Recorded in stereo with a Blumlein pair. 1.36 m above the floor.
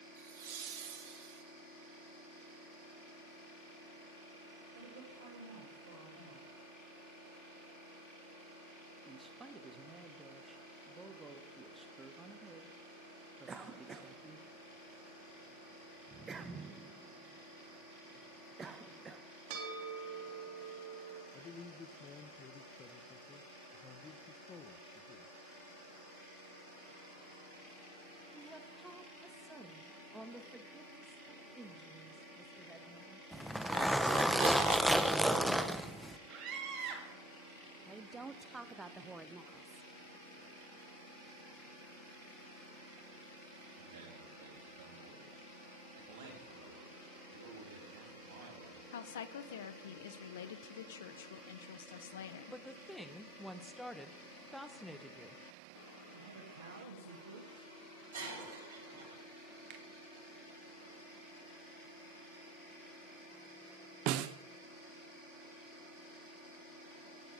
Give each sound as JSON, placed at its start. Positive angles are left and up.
{"t": 0.2, "sound": "laughter", "azimuth_deg": -65, "distance_m": 3.0}
{"t": 4.7, "sound": "a woman speaking", "azimuth_deg": -60, "distance_m": 4.0}
{"t": 9.1, "sound": "a man speaking", "azimuth_deg": -15, "distance_m": 1.2}
{"t": 13.5, "sound": "a cough", "azimuth_deg": -20, "distance_m": 0.8}
{"t": 19.5, "sound": "a bell", "azimuth_deg": -50, "distance_m": 2.0}
{"t": 21.3, "sound": "a man speaking", "azimuth_deg": 25, "distance_m": 0.7}
{"t": 28.3, "sound": "a woman speaking", "azimuth_deg": -10, "distance_m": 1.0}
{"t": 33.3, "sound": "a zipper", "azimuth_deg": -5, "distance_m": 0.7}
{"t": 36.3, "sound": "a scream", "azimuth_deg": -40, "distance_m": 2.5}
{"t": 37.9, "sound": "a woman speaking", "azimuth_deg": -10, "distance_m": 0.5}
{"t": 43.8, "sound": "a man speaking", "azimuth_deg": -65, "distance_m": 3.0}
{"t": 46.0, "sound": "a man speaking", "azimuth_deg": -55, "distance_m": 4.0}
{"t": 48.9, "sound": "a woman speaking", "azimuth_deg": 60, "distance_m": 0.7}
{"t": 52.5, "sound": "a woman speaking", "azimuth_deg": 0, "distance_m": 0.7}
{"t": 56.1, "sound": "a man speaking", "azimuth_deg": -70, "distance_m": 1.4}
{"t": 58.1, "sound": "breaking glass", "azimuth_deg": -70, "distance_m": 3.0}
{"t": 59.7, "sound": "a finger snap", "azimuth_deg": -45, "distance_m": 1.0}
{"t": 64.1, "sound": "a snare drum", "azimuth_deg": -40, "distance_m": 0.6}